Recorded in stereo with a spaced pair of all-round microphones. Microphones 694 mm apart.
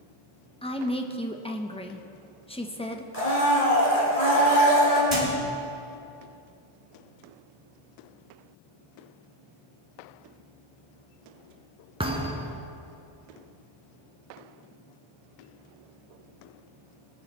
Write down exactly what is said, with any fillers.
I make you angry, she said.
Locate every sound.
0.6 s a woman speaking: 10° left (ahead or behind), 0.8 m
3.1 s a blender: 60° left (ahead or behind), 3.5 m
5.1 s a thud: 40° right (ahead or behind), 3 m
12.0 s a thud: 10° right (ahead or behind), 1.1 m